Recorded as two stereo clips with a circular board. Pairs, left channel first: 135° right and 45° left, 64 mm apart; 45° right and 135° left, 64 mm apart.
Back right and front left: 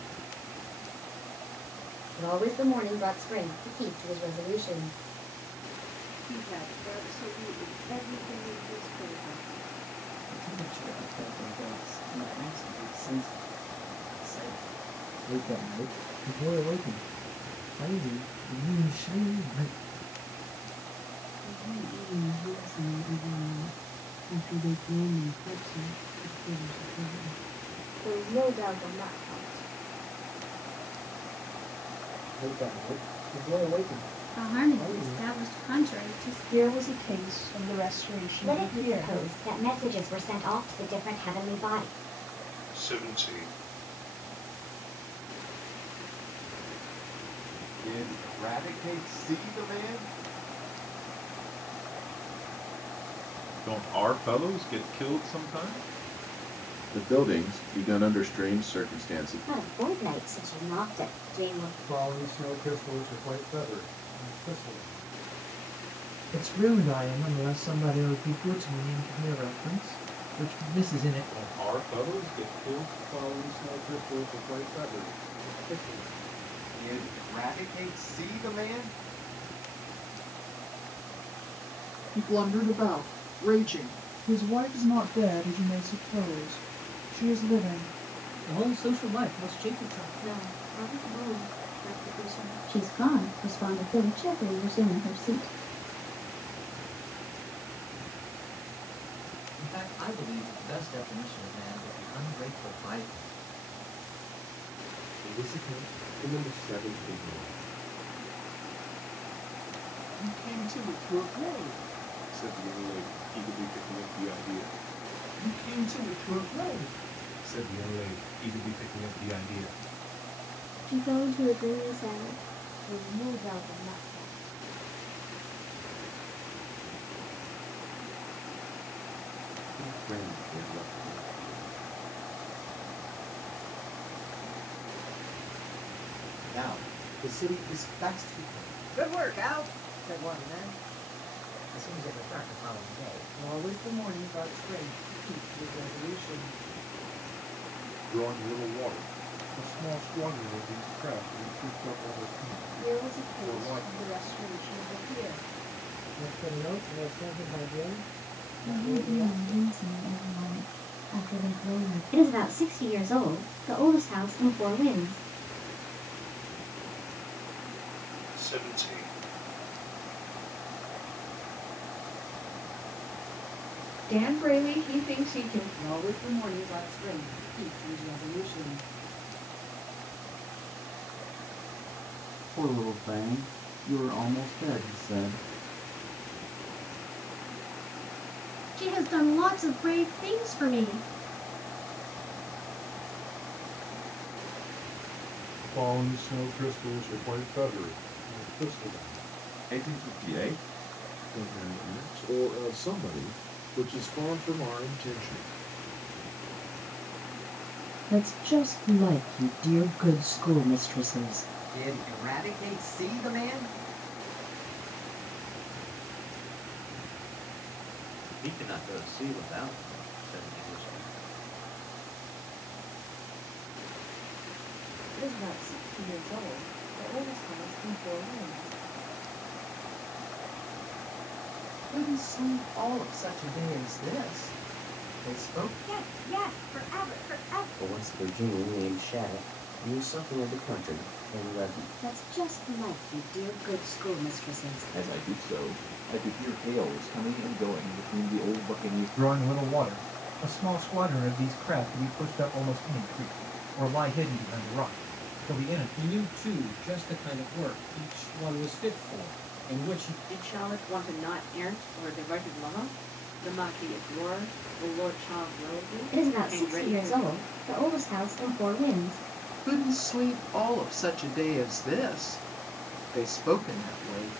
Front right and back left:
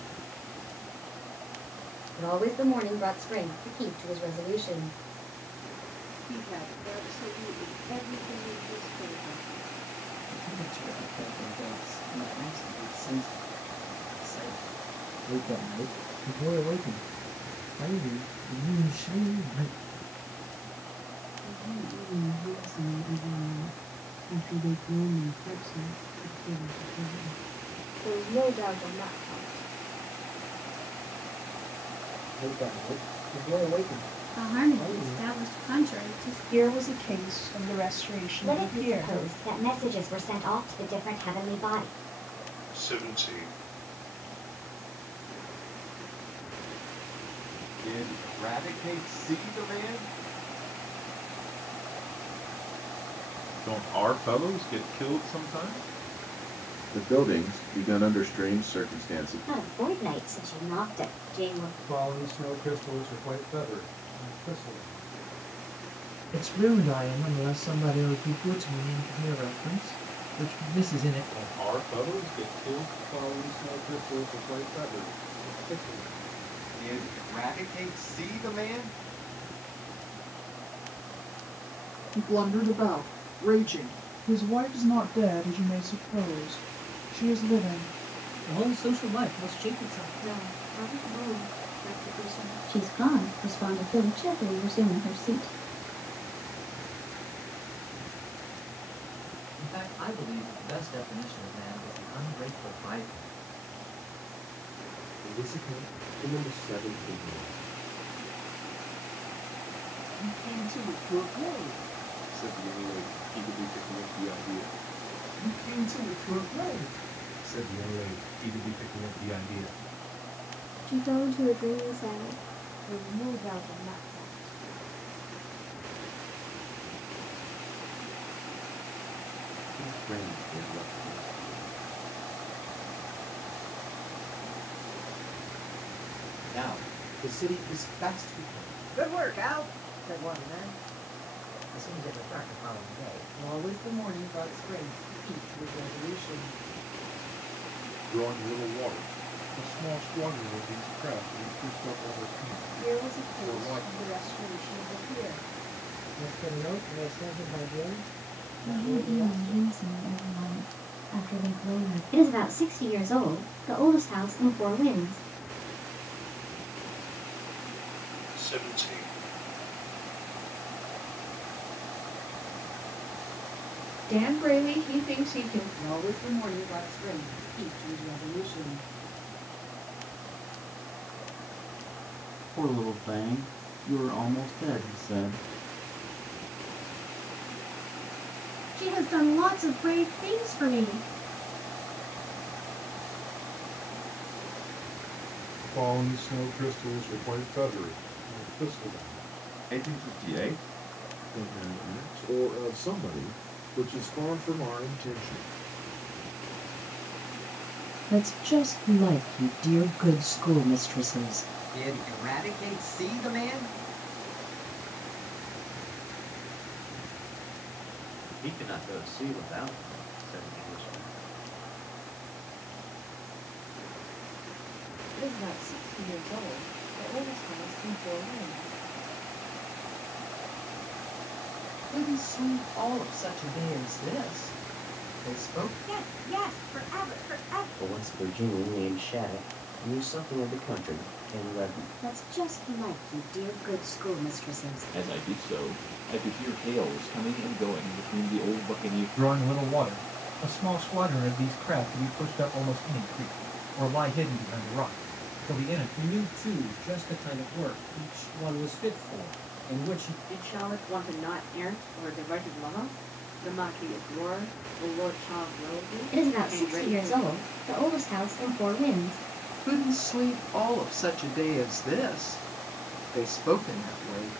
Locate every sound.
2.2 s a woman speaking: 25° left, 2.5 m
6.3 s a woman speaking: 110° right, 1.2 m
10.3 s a man speaking: 35° left, 1.8 m
15.3 s a man speaking: 75° left, 1.4 m
21.4 s a woman speaking: 90° right, 2 m
28.0 s a woman speaking: 15° left, 3.5 m
32.4 s a man speaking: 30° left, 2.5 m
34.4 s a woman speaking: 175° left, 1.2 m
36.5 s a woman speaking: 45° left, 3.5 m
38.4 s a woman speaking: 5° right, 2.5 m
42.7 s a man speaking: 15° left, 1.6 m
47.8 s a man speaking: 40° left, 2.5 m
53.7 s a man speaking: 40° right, 1.0 m
56.9 s a man speaking: 55° right, 1.5 m
59.5 s a woman speaking: 25° left, 3 m
61.8 s a man speaking: 30° left, 2.5 m
66.3 s a woman speaking: 65° left, 1.1 m
71.3 s a man speaking: 15° left, 3 m
73.0 s a man speaking: 10° left, 2.5 m
76.8 s a man speaking: 35° left, 2.5 m
82.2 s a woman speaking: 80° right, 1.5 m
84.3 s a woman speaking: 45° left, 3 m
88.5 s a man speaking: 30° left, 1.3 m
90.2 s a woman speaking: 175° right, 1.4 m
92.7 s a woman speaking: 140° right, 1.5 m
99.6 s a man speaking: 100° right, 1.9 m
105.2 s a man speaking: 5° right, 2.5 m
110.2 s a man speaking: 75° right, 1.1 m
115.4 s a man speaking: 70° right, 2 m
120.9 s a woman speaking: straight ahead, 2.0 m
122.9 s a woman speaking: 40° left, 2.5 m
129.8 s a man speaking: 50° left, 2.5 m
136.5 s a man speaking: 30° left, 2 m
139.0 s a man speaking: 65° right, 1.2 m
141.7 s a man speaking: 15° right, 1.8 m
143.4 s a woman speaking: straight ahead, 2.5 m
148.1 s a man speaking: 50° left, 2.5 m
152.8 s a woman speaking: 50° left, 2.5 m
156.2 s a man speaking: 35° left, 1.0 m
158.7 s a woman speaking: 40° left, 1.7 m
162.1 s a woman speaking: 10° right, 1.9 m
168.4 s a man speaking: 25° left, 3 m
174.1 s a woman speaking: 130° right, 1.7 m
175.8 s a woman speaking: 10° left, 2 m
182.6 s a man speaking: 40° left, 3 m
188.8 s a woman speaking: 150° left, 1.5 m
195.6 s a man speaking: 25° left, 2.5 m
199.7 s a man speaking: 55° left, 1.8 m
201.3 s a man speaking: 60° right, 1.8 m
208.1 s a woman speaking: 45° left, 1.4 m
211.7 s a man speaking: 45° left, 2.5 m
218.4 s a man speaking: 5° left, 2.0 m
225.2 s a woman speaking: 10° left, 2.5 m
231.9 s a woman speaking: 25° left, 3.5 m
235.9 s a woman speaking: 135° right, 1.1 m
237.8 s a man speaking: 25° left, 3 m
242.0 s a woman speaking: 110° right, 1.2 m
244.9 s a man speaking: 50° left, 2.5 m
249.2 s a man speaking: 15° left, 3.5 m
256.0 s a man speaking: 20° right, 2.5 m
260.3 s a woman speaking: 60° right, 1.7 m
266.1 s a woman speaking: 50° left, 3 m
269.7 s a woman speaking: 75° right, 1.2 m